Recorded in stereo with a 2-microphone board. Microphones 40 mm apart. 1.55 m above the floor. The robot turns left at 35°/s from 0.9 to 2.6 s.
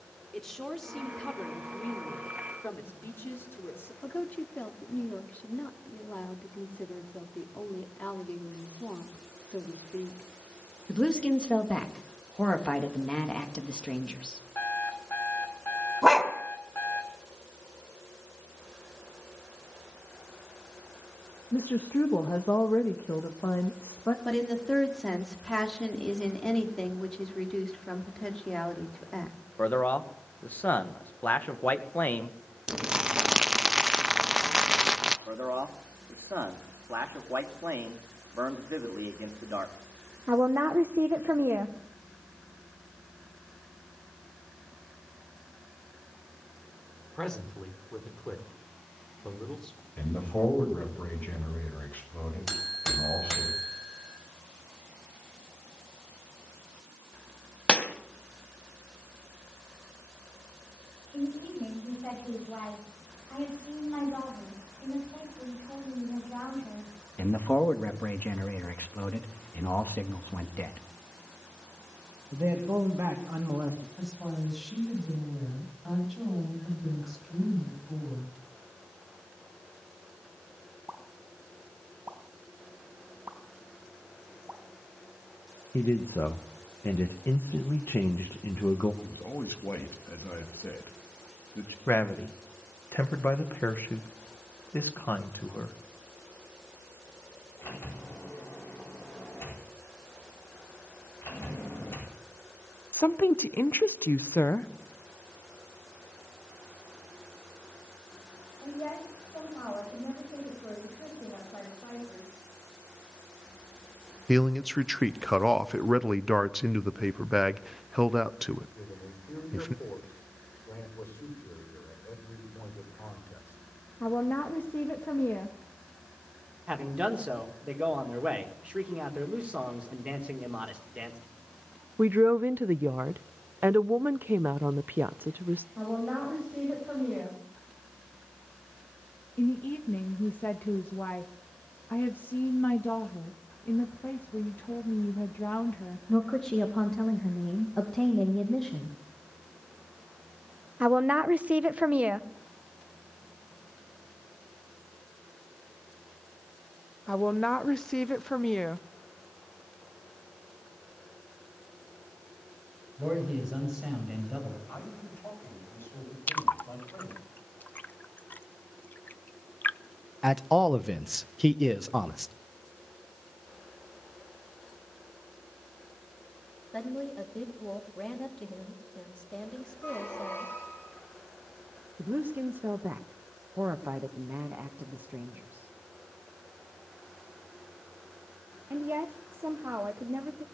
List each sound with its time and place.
0.3 s a woman speaking: 170° left, 4 m; by 3.9 s 110° left, 4 m
4.0 s a woman speaking: 40° left (ahead or behind), 3 m
10.9 s a woman speaking: 25° left (ahead or behind), 3 m
14.6 s an alarm clock: 60° left (ahead or behind), 4.5 m
16.0 s a dog barking: 5° right (ahead or behind), 3 m
21.5 s a woman speaking: 75° left (ahead or behind), 1.6 m
24.2 s a woman speaking: 20° left (ahead or behind), 3 m
29.6 s a man speaking: 50° left (ahead or behind), 1.8 m
32.7 s crumpling: 15° right (ahead or behind), 0.8 m
35.3 s a man speaking: 75° right (ahead or behind), 2.5 m
40.3 s a woman speaking: 80° right, 1.1 m
47.1 s a man speaking: 20° left (ahead or behind), 4 m
50.0 s a man speaking: 50° left (ahead or behind), 6 m
52.5 s a buzzer: 10° left (ahead or behind), 6 m
57.7 s breaking glass: 30° left (ahead or behind), 3 m
61.1 s a woman speaking: 35° left (ahead or behind), 9.5 m
67.2 s a man speaking: 45° left (ahead or behind), 1.8 m
72.3 s a man speaking: 80° right, 2.5 m
74.0 s a woman speaking: centre (ahead or behind), 10 m
80.9 s a pop: 45° right (ahead or behind), 4 m
85.7 s a man speaking: 80° left, 1.4 m
89.0 s a man speaking: 80° left, 2.5 m
91.9 s a man speaking: 55° left (ahead or behind), 1.8 m
97.6 s a sliding door: 75° left (ahead or behind), 10 m
102.9 s a woman speaking: 60° left (ahead or behind), 0.9 m
108.6 s a woman speaking: 75° left (ahead or behind), 9 m
114.3 s a man speaking: 5° right (ahead or behind), 0.7 m
118.7 s a man speaking: 85° left, 7 m
124.0 s a woman speaking: 65° left (ahead or behind), 1.8 m
126.7 s a man speaking: 30° right (ahead or behind), 2 m
132.0 s a woman speaking: 55° right (ahead or behind), 0.5 m
135.8 s a woman speaking: 10° right (ahead or behind), 7.5 m
139.4 s a woman speaking: 50° left (ahead or behind), 1.6 m
146.1 s a woman speaking: 15° left (ahead or behind), 2 m
150.8 s a woman speaking: 35° right (ahead or behind), 1.0 m
157.1 s a woman speaking: 20° left (ahead or behind), 0.7 m
163.0 s a man speaking: 15° right (ahead or behind), 7 m
164.7 s a man speaking: 80° left, 8.5 m
166.3 s a splash: 50° left (ahead or behind), 0.5 m
170.2 s a man speaking: 5° right (ahead or behind), 0.8 m
176.7 s a woman speaking: 25° left (ahead or behind), 3.5 m
179.8 s a squeak: 75° left (ahead or behind), 5 m
182.0 s a woman speaking: 60° right (ahead or behind), 1.2 m
188.7 s a woman speaking: 85° right, 1.1 m